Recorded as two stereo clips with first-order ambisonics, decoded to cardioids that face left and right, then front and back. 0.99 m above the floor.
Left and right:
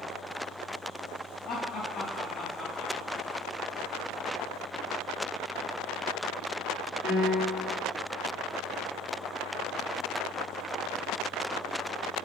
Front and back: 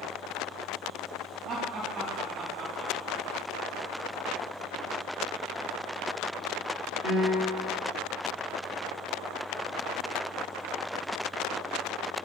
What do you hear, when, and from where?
1.5 s laughter: 125° left, 0.9 m; by 3.4 s 20° left, 0.8 m
7.0 s a piano: 30° left, 1.1 m